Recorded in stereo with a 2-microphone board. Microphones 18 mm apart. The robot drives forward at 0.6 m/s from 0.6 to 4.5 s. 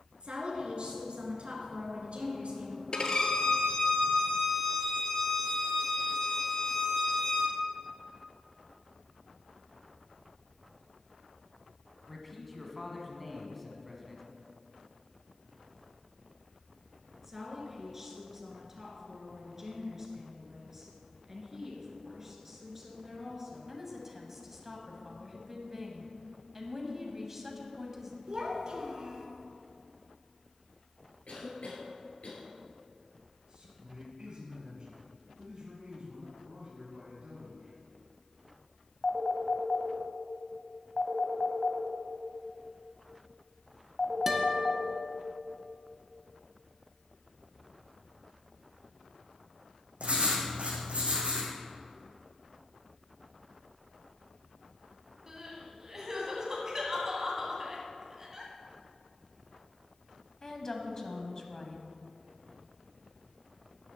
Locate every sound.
0.2 s a woman speaking: 55° right (ahead or behind), 3 m; by 2.8 s 65° right (ahead or behind), 2.5 m
2.9 s a violin: 45° left (ahead or behind), 1.2 m; by 7.5 s 25° left (ahead or behind), 1.9 m
12.1 s a man speaking: 5° left (ahead or behind), 1.9 m
17.2 s a woman speaking: 15° right (ahead or behind), 2.5 m
23.7 s a woman speaking: 15° right (ahead or behind), 1.6 m
28.3 s a child speaking: 35° right (ahead or behind), 2 m
31.3 s a cough: 70° left (ahead or behind), 3.5 m
33.5 s a man speaking: 40° right (ahead or behind), 2.5 m
39.0 s a phone ringing: 30° left (ahead or behind), 1.0 m
44.3 s a guitar: 15° right (ahead or behind), 1.1 m
50.0 s writing: 85° right, 3 m
55.3 s crying: 25° right (ahead or behind), 2 m
60.4 s a woman speaking: 25° left (ahead or behind), 1.3 m